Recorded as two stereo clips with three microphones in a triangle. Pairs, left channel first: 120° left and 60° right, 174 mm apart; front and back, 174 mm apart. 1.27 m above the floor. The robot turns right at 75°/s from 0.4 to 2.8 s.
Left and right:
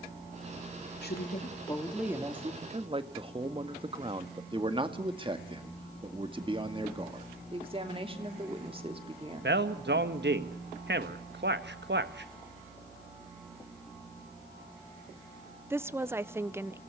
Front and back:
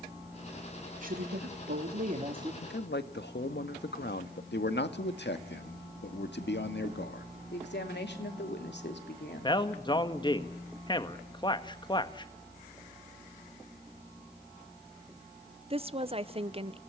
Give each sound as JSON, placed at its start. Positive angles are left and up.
{"t": 1.0, "sound": "a woman speaking", "azimuth_deg": 140, "distance_m": 2.5}
{"t": 2.6, "sound": "a man speaking", "azimuth_deg": -15, "distance_m": 1.5}
{"t": 4.5, "sound": "a man speaking", "azimuth_deg": 0, "distance_m": 1.8}
{"t": 7.5, "sound": "a woman speaking", "azimuth_deg": -5, "distance_m": 3.0}
{"t": 9.4, "sound": "a man speaking", "azimuth_deg": -65, "distance_m": 1.5}
{"t": 15.7, "sound": "a woman speaking", "azimuth_deg": -135, "distance_m": 0.8}